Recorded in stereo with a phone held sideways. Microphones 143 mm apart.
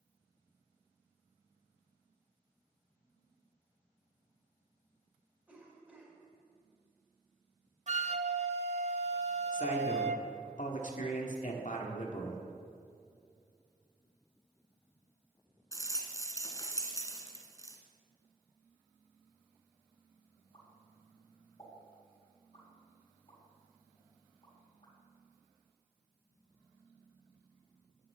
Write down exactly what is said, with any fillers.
Side note, all experienced and body liberal.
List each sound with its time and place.
5.5 s a cough: 10° right (ahead or behind), 4 m
7.9 s a flute: 55° right (ahead or behind), 0.5 m
9.5 s a man speaking: 55° left (ahead or behind), 1.7 m
15.7 s a rattle: 25° left (ahead or behind), 1.5 m
20.5 s a pop: 35° left (ahead or behind), 5 m